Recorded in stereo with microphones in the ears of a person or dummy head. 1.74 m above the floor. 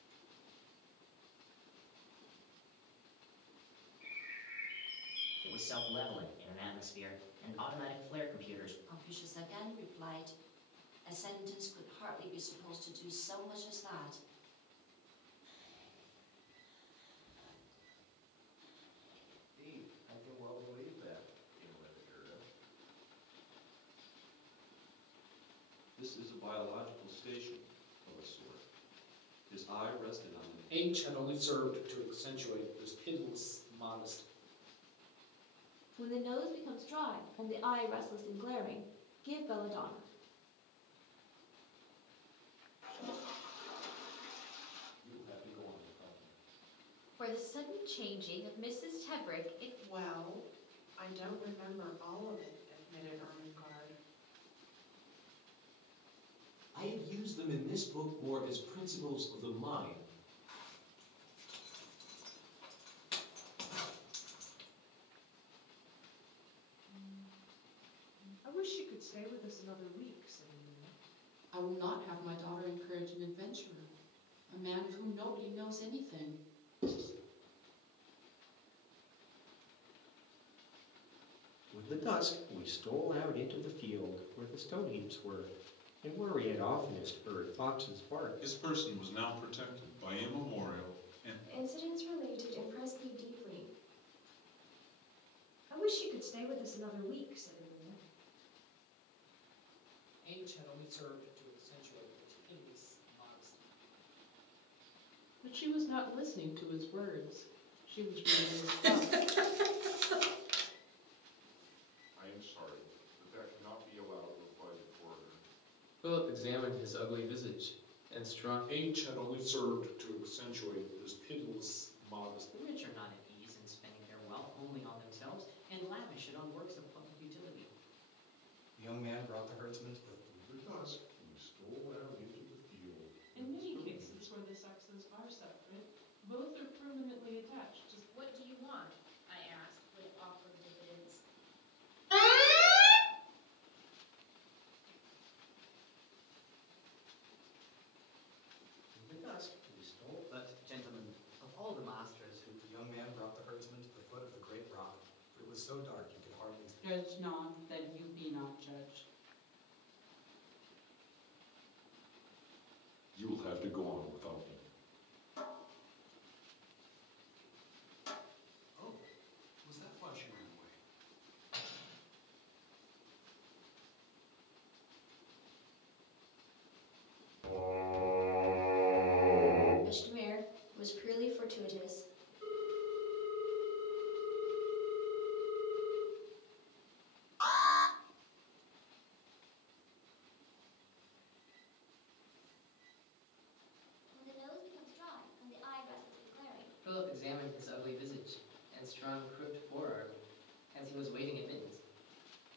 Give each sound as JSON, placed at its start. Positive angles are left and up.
{"t": 4.0, "sound": "a bird", "side_deg": -15, "distance_m": 1.5}
{"t": 5.4, "sound": "a man speaking", "side_deg": 35, "distance_m": 0.7}
{"t": 8.9, "sound": "a woman speaking", "side_deg": 5, "distance_m": 1.5}
{"t": 15.4, "sound": "whispering", "side_deg": -5, "distance_m": 1.3}
{"t": 19.6, "sound": "a man speaking", "side_deg": -60, "distance_m": 0.7}
{"t": 26.0, "sound": "a man speaking", "side_deg": 50, "distance_m": 1.0}
{"t": 30.7, "sound": "a man speaking", "side_deg": -35, "distance_m": 0.6}
{"t": 36.0, "sound": "a woman speaking", "side_deg": 50, "distance_m": 0.6}
{"t": 42.8, "sound": "a toilet flushing", "side_deg": 40, "distance_m": 0.7}
{"t": 45.0, "sound": "a man speaking", "side_deg": 60, "distance_m": 1.3}
{"t": 47.2, "sound": "a woman speaking", "side_deg": 25, "distance_m": 0.6}
{"t": 49.8, "sound": "a woman speaking", "side_deg": 35, "distance_m": 1.6}
{"t": 56.7, "sound": "a man speaking", "side_deg": -20, "distance_m": 0.7}
{"t": 60.5, "sound": "a zipper", "side_deg": 30, "distance_m": 0.6}
{"t": 66.9, "sound": "a phone buzzing", "side_deg": -20, "distance_m": 1.5}
{"t": 68.4, "sound": "a woman speaking", "side_deg": 50, "distance_m": 0.5}
{"t": 71.5, "sound": "a woman speaking", "side_deg": -20, "distance_m": 1.6}
{"t": 76.8, "sound": "writing", "side_deg": -30, "distance_m": 1.2}
{"t": 81.7, "sound": "a man speaking", "side_deg": 35, "distance_m": 0.8}
{"t": 88.4, "sound": "a man speaking", "side_deg": 35, "distance_m": 1.3}
{"t": 91.4, "sound": "a woman speaking", "side_deg": 5, "distance_m": 1.4}
{"t": 95.7, "sound": "a woman speaking", "side_deg": -30, "distance_m": 0.9}
{"t": 100.2, "sound": "a man speaking", "side_deg": 35, "distance_m": 1.8}
{"t": 105.4, "sound": "a woman speaking", "side_deg": 50, "distance_m": 0.5}
{"t": 108.2, "sound": "a giggle", "side_deg": -60, "distance_m": 0.5}
{"t": 112.2, "sound": "a man speaking", "side_deg": -10, "distance_m": 0.8}
{"t": 116.0, "sound": "a man speaking", "side_deg": 25, "distance_m": 1.1}
{"t": 118.7, "sound": "a man speaking", "side_deg": -5, "distance_m": 0.6}
{"t": 122.5, "sound": "a man speaking", "side_deg": 15, "distance_m": 1.1}
{"t": 128.8, "sound": "a man speaking", "side_deg": 30, "distance_m": 1.6}
{"t": 130.3, "sound": "a man speaking", "side_deg": -10, "distance_m": 1.1}
{"t": 133.3, "sound": "a woman speaking", "side_deg": -35, "distance_m": 0.8}
{"t": 138.1, "sound": "a woman speaking", "side_deg": -5, "distance_m": 1.5}
{"t": 142.1, "sound": "an alarm", "side_deg": 30, "distance_m": 1.6}
{"t": 148.9, "sound": "a man speaking", "side_deg": 5, "distance_m": 1.4}
{"t": 150.3, "sound": "a man speaking", "side_deg": -5, "distance_m": 0.5}
{"t": 152.6, "sound": "a man speaking", "side_deg": 40, "distance_m": 1.7}
{"t": 156.8, "sound": "a woman speaking", "side_deg": 50, "distance_m": 1.2}
{"t": 163.2, "sound": "a man speaking", "side_deg": 30, "distance_m": 1.2}
{"t": 165.4, "sound": "a cupboard door", "side_deg": 60, "distance_m": 0.9}
{"t": 168.8, "sound": "a man speaking", "side_deg": 40, "distance_m": 1.5}
{"t": 171.5, "sound": "cutlery clinking", "side_deg": 50, "distance_m": 1.4}
{"t": 177.4, "sound": "singing", "side_deg": -65, "distance_m": 0.6}
{"t": 179.8, "sound": "a woman speaking", "side_deg": 10, "distance_m": 1.5}
{"t": 182.4, "sound": "a ringtone", "side_deg": 45, "distance_m": 0.9}
{"t": 187.4, "sound": "an alarm", "side_deg": 15, "distance_m": 0.9}
{"t": 194.1, "sound": "a woman speaking", "side_deg": 30, "distance_m": 1.6}
{"t": 196.8, "sound": "a man speaking", "side_deg": 50, "distance_m": 1.0}